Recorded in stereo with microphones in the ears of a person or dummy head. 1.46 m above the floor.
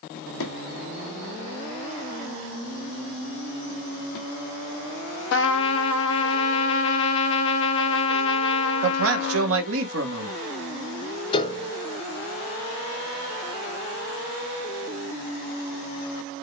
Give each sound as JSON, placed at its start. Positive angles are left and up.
{"t": 0.1, "sound": "a drawer", "side_deg": 60, "distance_m": 1.6}
{"t": 5.3, "sound": "a trumpet", "side_deg": 70, "distance_m": 0.6}
{"t": 8.8, "sound": "a man speaking", "side_deg": -70, "distance_m": 1.4}
{"t": 11.3, "sound": "a piano", "side_deg": 35, "distance_m": 0.7}